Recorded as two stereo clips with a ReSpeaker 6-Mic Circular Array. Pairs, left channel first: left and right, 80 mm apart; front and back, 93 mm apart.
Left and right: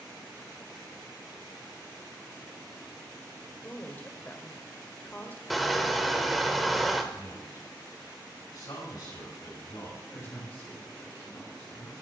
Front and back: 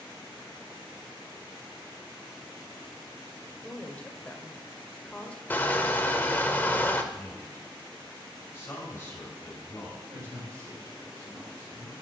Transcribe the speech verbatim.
Holy chicken. Cost? No. Some assert that John... There's no secrets, no secrets.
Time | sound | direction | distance
3.6 | a woman speaking | 55° left | 1.0 m
5.5 | crushing | straight ahead | 0.8 m
7.1 | a man speaking | 65° left | 4.5 m
10.1 | a man speaking | 135° left | 2 m